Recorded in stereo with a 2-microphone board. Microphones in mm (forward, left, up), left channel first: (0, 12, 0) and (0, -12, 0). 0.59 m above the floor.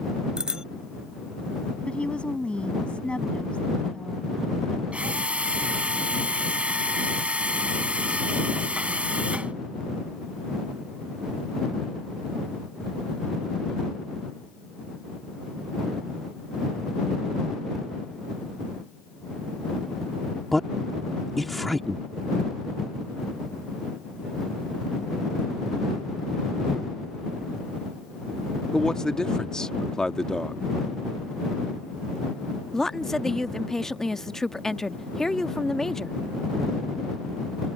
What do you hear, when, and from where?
0.4 s a bicycle bell: 35° right (ahead or behind)
1.9 s a woman speaking: 50° left (ahead or behind)
4.9 s a drill: 65° right (ahead or behind)
20.5 s a man speaking: 5° left (ahead or behind)
28.7 s a man speaking: 30° left (ahead or behind)
32.7 s a woman speaking: 20° left (ahead or behind)